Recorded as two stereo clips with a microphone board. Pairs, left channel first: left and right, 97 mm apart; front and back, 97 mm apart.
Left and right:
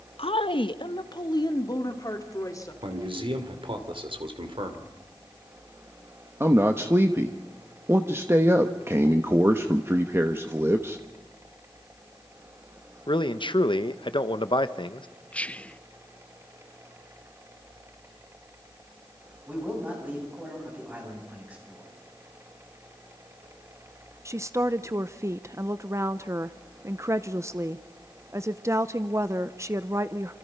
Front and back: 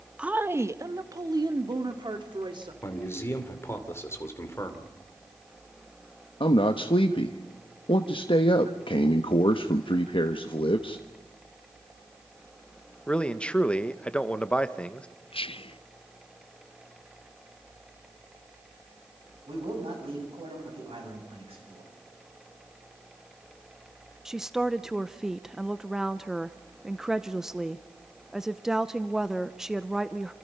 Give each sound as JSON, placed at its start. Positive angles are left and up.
{"t": 0.2, "sound": "a woman speaking", "azimuth_deg": 100, "distance_m": 0.8}
{"t": 2.8, "sound": "a man speaking", "azimuth_deg": -65, "distance_m": 2.5}
{"t": 6.4, "sound": "a man speaking", "azimuth_deg": -25, "distance_m": 1.0}
{"t": 13.1, "sound": "a man speaking", "azimuth_deg": 75, "distance_m": 1.1}
{"t": 15.3, "sound": "whispering", "azimuth_deg": 15, "distance_m": 0.6}
{"t": 19.5, "sound": "a man speaking", "azimuth_deg": -165, "distance_m": 8.0}
{"t": 24.2, "sound": "a woman speaking", "azimuth_deg": -100, "distance_m": 0.7}